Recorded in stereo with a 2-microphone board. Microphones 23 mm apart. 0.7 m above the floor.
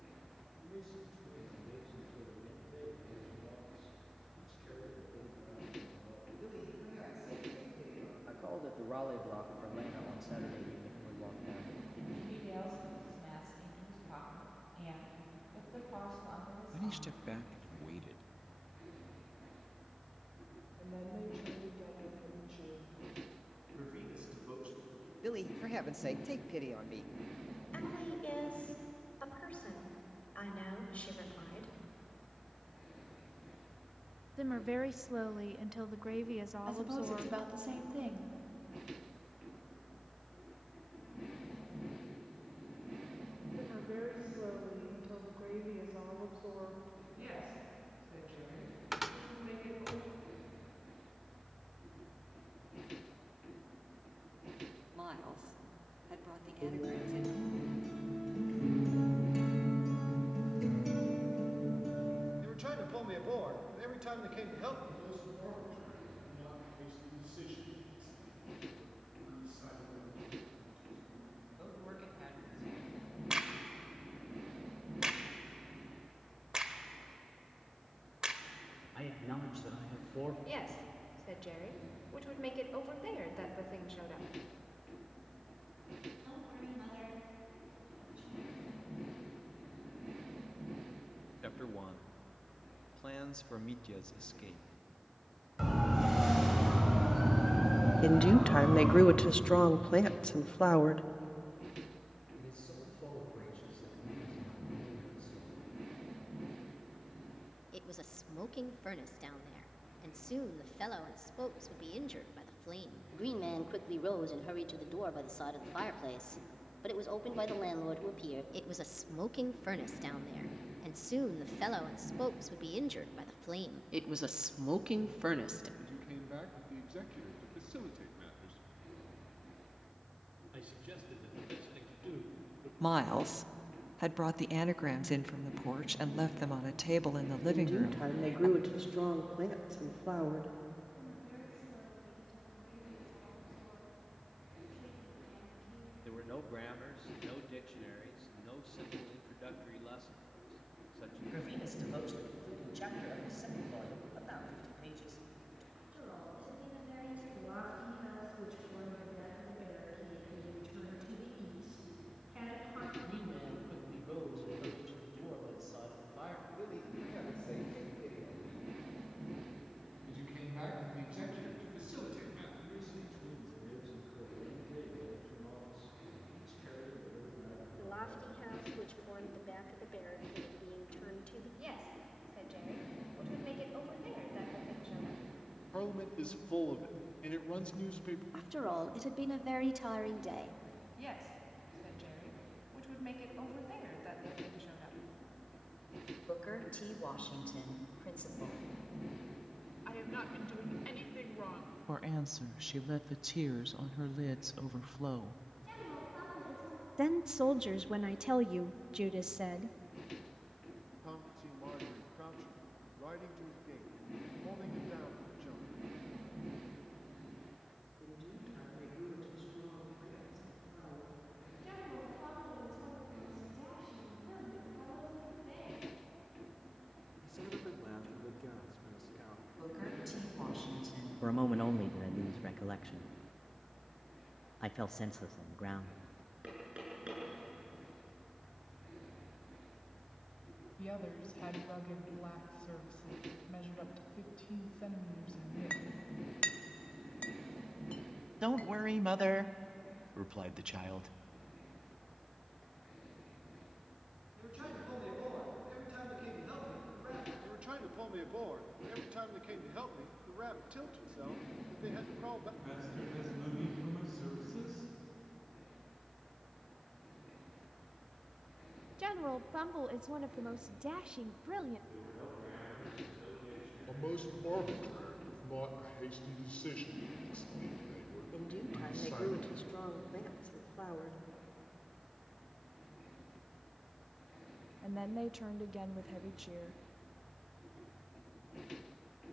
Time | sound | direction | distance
0.6 | a man speaking | 15° right (ahead or behind) | 8 m
6.4 | a man speaking | 15° right (ahead or behind) | 7.5 m
8.3 | a man speaking | 15° right (ahead or behind) | 1.5 m
12.1 | a woman speaking | centre (ahead or behind) | 3.5 m
16.7 | a man speaking | centre (ahead or behind) | 0.6 m
20.8 | a woman speaking | 25° right (ahead or behind) | 2.5 m
23.8 | a man speaking | 55° right (ahead or behind) | 5 m
25.2 | a man speaking | 10° right (ahead or behind) | 0.6 m
27.7 | a woman speaking | 75° left (ahead or behind) | 3.5 m
34.4 | a woman speaking | 15° right (ahead or behind) | 0.6 m
36.7 | a woman speaking | 60° right (ahead or behind) | 1.9 m
43.6 | a woman speaking | 55° right (ahead or behind) | 2.5 m
47.2 | a woman speaking | 75° right (ahead or behind) | 9.5 m
48.9 | a cupboard door | 5° right (ahead or behind) | 0.9 m
54.9 | a woman speaking | 50° right (ahead or behind) | 1.6 m
56.6 | a guitar | 5° right (ahead or behind) | 7.5 m
62.4 | a man speaking | 30° right (ahead or behind) | 2.5 m
64.8 | a man speaking | 55° right (ahead or behind) | 10 m
71.6 | a man speaking | 25° right (ahead or behind) | 5.5 m
73.3 | a crack | 30° right (ahead or behind) | 1.5 m
79.0 | a man speaking | 5° right (ahead or behind) | 1.9 m
80.5 | a woman speaking | 15° left (ahead or behind) | 2.5 m
86.2 | a man speaking | 55° right (ahead or behind) | 9 m
91.4 | a man speaking | 35° left (ahead or behind) | 0.9 m
95.6 | a siren | 10° right (ahead or behind) | 4.5 m
98.0 | a woman speaking | 40° left (ahead or behind) | 0.7 m
102.4 | a man speaking | 55° left (ahead or behind) | 6.5 m
107.7 | a woman speaking | 25° left (ahead or behind) | 0.8 m
113.1 | a woman speaking | 40° left (ahead or behind) | 1.1 m
118.5 | a woman speaking | 10° right (ahead or behind) | 0.6 m
123.9 | a woman speaking | 35° right (ahead or behind) | 0.9 m
125.8 | a man speaking | 45° right (ahead or behind) | 1.2 m
130.5 | a man speaking | 65° right (ahead or behind) | 2 m
132.8 | a woman speaking | 10° right (ahead or behind) | 0.7 m
137.5 | a woman speaking | 25° right (ahead or behind) | 1.2 m
140.9 | a woman speaking | 10° right (ahead or behind) | 4.5 m
146.1 | a man speaking | 20° left (ahead or behind) | 1.0 m
151.3 | a man speaking | centre (ahead or behind) | 4 m
155.8 | a woman speaking | 85° right | 8 m
157.3 | a woman speaking | 25° right (ahead or behind) | 5.5 m
162.9 | a woman speaking | 10° right (ahead or behind) | 4.5 m
166.6 | a man speaking | 50° left (ahead or behind) | 3 m
170.1 | a man speaking | 55° right (ahead or behind) | 7 m
172.6 | a man speaking | 15° right (ahead or behind) | 6.5 m
177.8 | a woman speaking | 55° left (ahead or behind) | 2.5 m
181.6 | a woman speaking | 35° right (ahead or behind) | 4 m
185.7 | a man speaking | 50° left (ahead or behind) | 1.4 m
188.3 | a woman speaking | 15° right (ahead or behind) | 1.2 m
191.0 | a woman speaking | centre (ahead or behind) | 4 m
196.3 | a woman speaking | 70° left (ahead or behind) | 2.5 m
199.8 | a woman speaking | 45° left (ahead or behind) | 2 m
201.9 | a woman speaking | 15° right (ahead or behind) | 0.6 m
205.6 | a woman speaking | centre (ahead or behind) | 6 m
207.0 | a woman speaking | 30° right (ahead or behind) | 0.7 m
211.0 | a man speaking | 15° right (ahead or behind) | 1.1 m
218.0 | a woman speaking | 10° right (ahead or behind) | 7.5 m
221.6 | a woman speaking | 20° right (ahead or behind) | 6.5 m
227.2 | a man speaking | 5° left (ahead or behind) | 1.9 m
229.6 | a woman speaking | centre (ahead or behind) | 5.5 m
231.2 | a man speaking | 20° left (ahead or behind) | 0.6 m
236.4 | knocking | 50° right (ahead or behind) | 8 m
240.8 | a woman speaking | 50° left (ahead or behind) | 3 m
245.7 | a clink | 60° left (ahead or behind) | 0.7 m
248.4 | a man speaking | 40° right (ahead or behind) | 0.8 m
254.4 | a man speaking | 60° right (ahead or behind) | 8 m
257.4 | a man speaking | 60° right (ahead or behind) | 1.6 m
262.6 | a man speaking | 10° right (ahead or behind) | 5 m
269.0 | a woman speaking | 40° right (ahead or behind) | 0.8 m
271.9 | a man speaking | 80° right | 9.5 m
273.9 | a man speaking | 65° left (ahead or behind) | 2.5 m
278.3 | a woman speaking | 65° left (ahead or behind) | 2 m
284.8 | a woman speaking | 15° right (ahead or behind) | 0.5 m